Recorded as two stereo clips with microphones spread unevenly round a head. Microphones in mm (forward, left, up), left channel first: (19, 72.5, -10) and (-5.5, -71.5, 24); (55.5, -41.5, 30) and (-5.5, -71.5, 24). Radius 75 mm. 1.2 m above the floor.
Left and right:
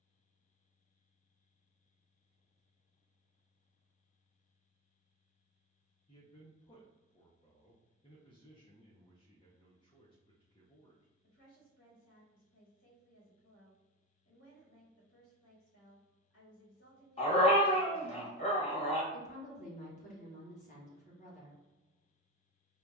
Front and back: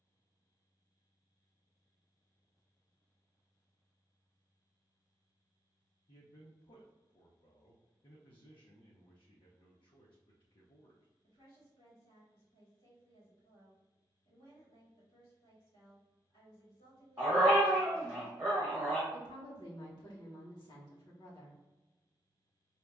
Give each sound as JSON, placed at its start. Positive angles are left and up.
{"t": 6.1, "sound": "a man speaking", "azimuth_deg": 25, "distance_m": 0.7}
{"t": 11.2, "sound": "a woman speaking", "azimuth_deg": 55, "distance_m": 1.7}
{"t": 17.2, "sound": "a dog barking", "azimuth_deg": 130, "distance_m": 1.4}
{"t": 19.1, "sound": "a woman speaking", "azimuth_deg": 50, "distance_m": 1.5}